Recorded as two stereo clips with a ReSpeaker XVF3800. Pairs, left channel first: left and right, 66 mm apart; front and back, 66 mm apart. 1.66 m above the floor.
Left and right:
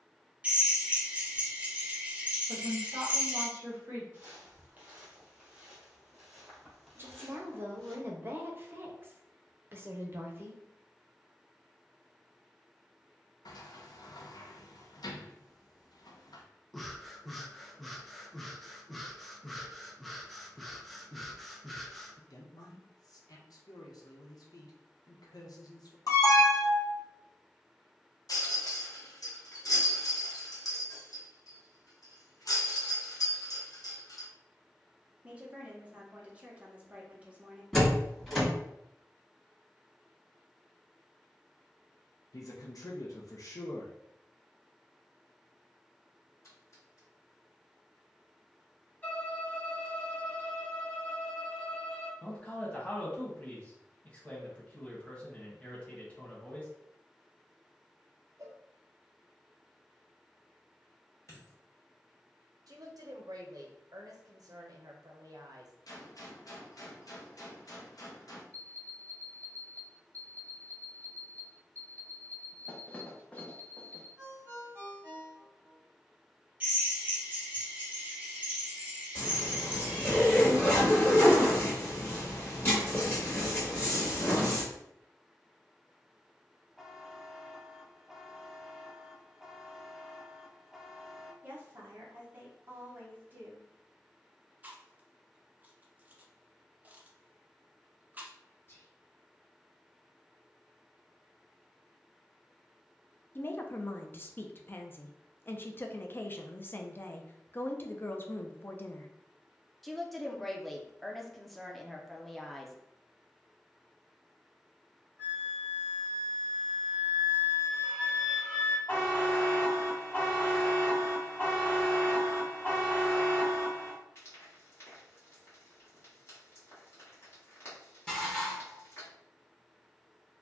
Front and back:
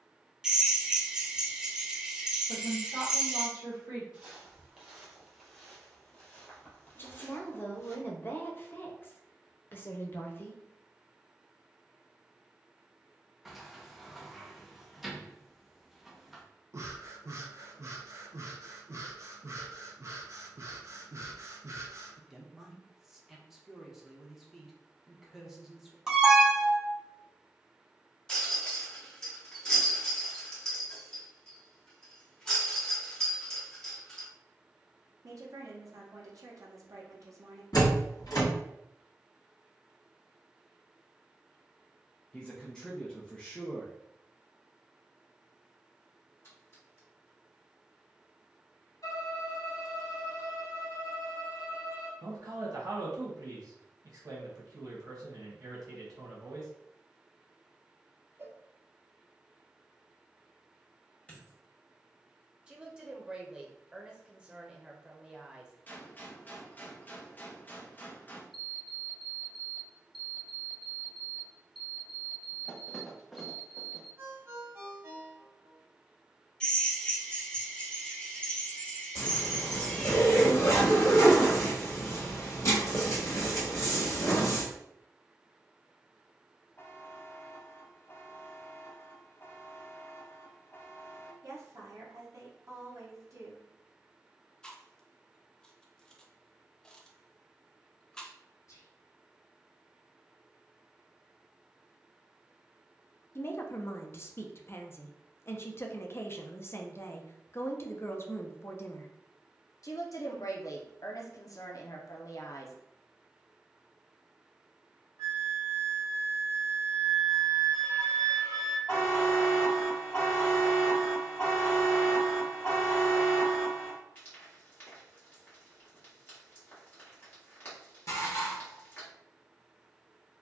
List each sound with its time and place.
0.4 s a drill: 115° right, 0.6 m
2.5 s a woman speaking: 150° right, 1.4 m
4.1 s footsteps: 125° right, 2.0 m; by 8.0 s 25° left, 2 m
7.0 s a woman speaking: 45° right, 0.7 m
13.4 s a sliding door: 90° left, 0.6 m
16.7 s breathing: straight behind, 0.5 m
22.3 s a man speaking: 95° left, 0.9 m
26.1 s an alarm: 100° left, 1.0 m
28.3 s a rattle: 75° left, 1.0 m
35.2 s a woman speaking: 155° right, 0.9 m
37.7 s a door slam: 10° left, 1.8 m
42.3 s a man speaking: 75° left, 0.6 m
46.4 s a splash: 50° left, 1.8 m
49.0 s a violin: 25° left, 0.7 m
52.2 s a man speaking: 160° left, 1.4 m
58.4 s a cowbell: 125° right, 0.5 m
61.3 s a dropped coin: 65° left, 1.8 m
62.7 s a woman speaking: 105° right, 0.8 m
65.9 s a gunshot: 60° left, 0.8 m
68.5 s an alarm clock: 90° left, 0.8 m
74.2 s a ringtone: 140° right, 1.9 m
76.6 s a drill: 55° right, 1.2 m
79.2 s a zipper: 30° left, 1.9 m
86.8 s a buzzer: 10° right, 0.6 m
91.4 s a woman speaking: 145° right, 1.0 m
94.6 s chewing: 65° right, 0.6 m
98.7 s whispering: 35° left, 0.7 m
103.3 s a woman speaking: 40° left, 0.5 m
109.8 s a woman speaking: straight ahead, 0.6 m
115.2 s a flute: 150° right, 1.7 m
118.9 s a buzzer: 45° left, 1.9 m
124.2 s frying: 55° left, 1.6 m
128.1 s dishes clattering: 15° left, 1.2 m